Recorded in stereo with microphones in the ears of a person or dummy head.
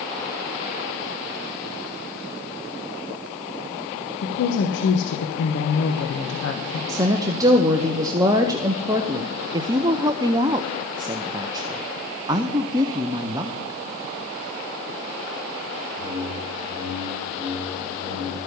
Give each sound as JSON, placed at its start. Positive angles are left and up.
{"t": 4.2, "sound": "a woman speaking", "side_deg": 70, "distance_m": 1.3}
{"t": 6.9, "sound": "a woman speaking", "side_deg": -20, "distance_m": 0.8}
{"t": 9.5, "sound": "a woman speaking", "side_deg": -20, "distance_m": 0.6}
{"t": 16.0, "sound": "a whoosh", "side_deg": 15, "distance_m": 4.0}